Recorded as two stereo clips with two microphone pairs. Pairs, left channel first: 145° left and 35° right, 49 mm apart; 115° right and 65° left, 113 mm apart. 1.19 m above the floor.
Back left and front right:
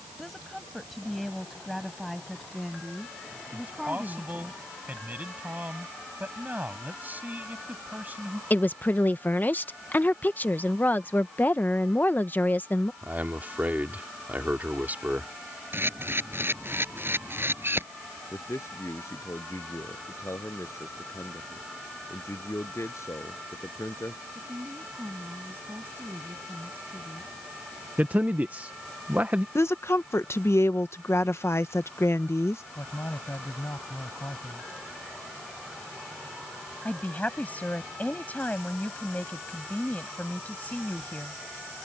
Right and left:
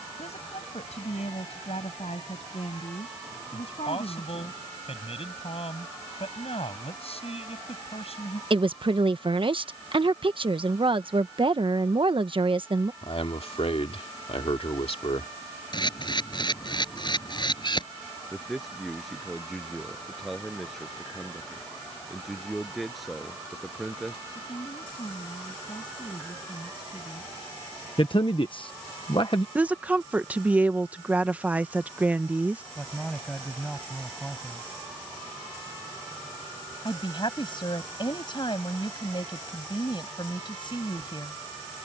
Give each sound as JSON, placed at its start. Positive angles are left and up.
{"t": 0.2, "sound": "a woman speaking", "azimuth_deg": -130}
{"t": 3.5, "sound": "a man speaking", "azimuth_deg": -90}
{"t": 8.5, "sound": "a woman speaking", "azimuth_deg": 100}
{"t": 13.0, "sound": "a man speaking", "azimuth_deg": -90}
{"t": 15.7, "sound": "a camera shutter", "azimuth_deg": -70}
{"t": 18.3, "sound": "a man speaking", "azimuth_deg": 155}
{"t": 24.4, "sound": "a woman speaking", "azimuth_deg": -75}
{"t": 28.0, "sound": "a man speaking", "azimuth_deg": -90}
{"t": 29.6, "sound": "a woman speaking", "azimuth_deg": 140}
{"t": 32.8, "sound": "a man speaking", "azimuth_deg": 160}
{"t": 36.9, "sound": "a woman speaking", "azimuth_deg": -160}